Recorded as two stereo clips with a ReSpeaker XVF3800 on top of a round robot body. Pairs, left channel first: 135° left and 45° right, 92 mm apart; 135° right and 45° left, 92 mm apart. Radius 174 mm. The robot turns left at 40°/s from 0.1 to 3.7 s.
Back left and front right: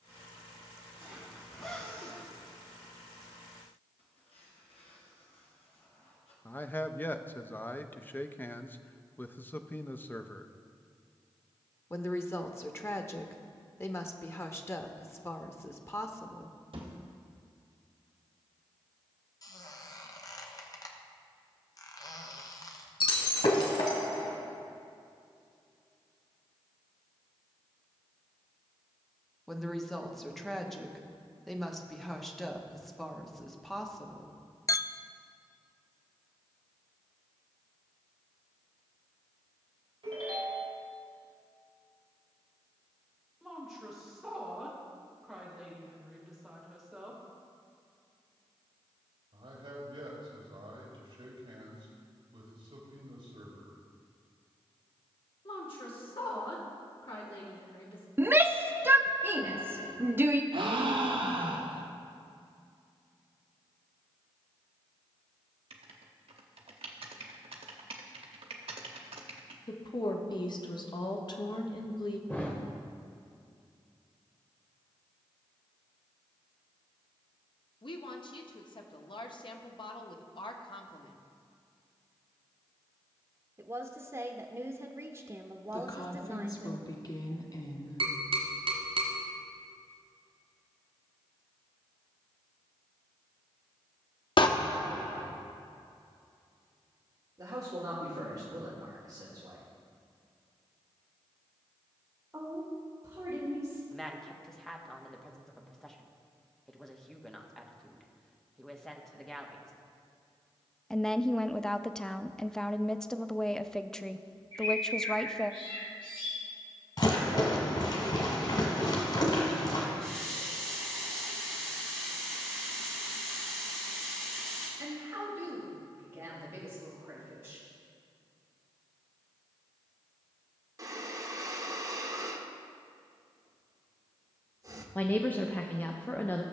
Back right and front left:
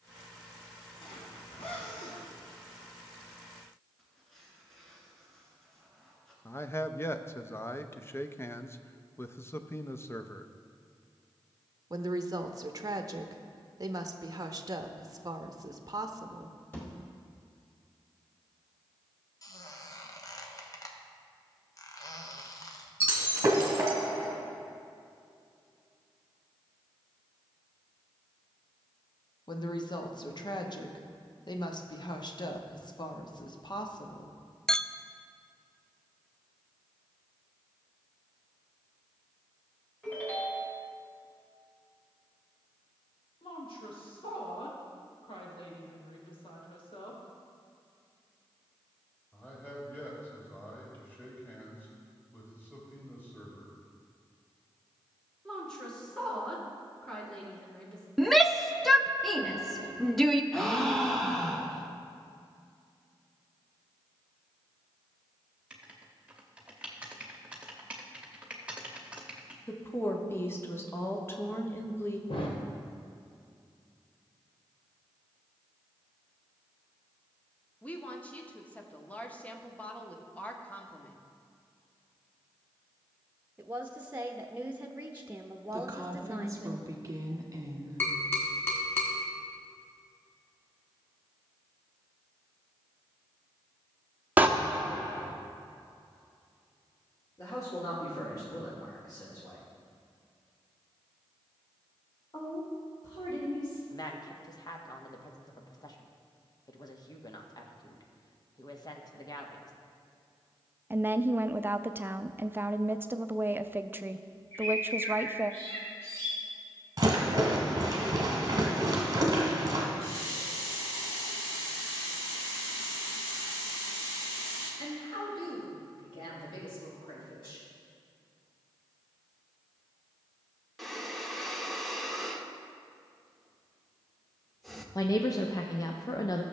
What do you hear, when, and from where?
1.0 s a zipper: 115° right, 2.0 m; by 6.3 s 140° left, 2.0 m
6.5 s a man speaking: 175° right, 0.8 m
11.9 s a woman speaking: 80° left, 0.9 m
16.7 s a thud: 65° right, 1.8 m
19.4 s a squeak: straight behind, 1.2 m
23.0 s breaking glass: 105° left, 2 m
29.5 s a woman speaking: 140° right, 1.2 m
34.7 s a clink: 145° left, 0.5 m
40.0 s a ringtone: 70° right, 4.5 m
43.4 s a woman speaking: 135° right, 3 m
49.3 s a man speaking: 70° right, 4 m
55.5 s a woman speaking: 145° left, 3 m
58.2 s a shout: 45° right, 0.9 m
60.5 s a gasp: 50° right, 1.4 m
65.7 s writing: 35° right, 0.5 m
69.7 s a woman speaking: 165° left, 1.2 m
72.3 s a thud: 150° right, 1.5 m
77.8 s a woman speaking: 150° left, 1.3 m
83.6 s a woman speaking: 10° right, 0.9 m
85.7 s a woman speaking: 95° left, 1.8 m
88.0 s tapping: 70° right, 1.5 m
94.4 s a door slam: 115° left, 1.0 m
97.4 s a man speaking: 90° right, 2 m
102.3 s a woman speaking: 105° right, 3 m
103.9 s a woman speaking: 140° right, 1.5 m
110.9 s a woman speaking: 60° left, 0.6 m
114.5 s a bird: 165° left, 3 m
117.0 s a rattle: 95° left, 1.6 m
120.0 s a running tap: 140° right, 4.5 m
124.8 s a woman speaking: 110° right, 4 m
130.8 s breathing: 50° right, 1.4 m
134.9 s a woman speaking: 165° right, 0.8 m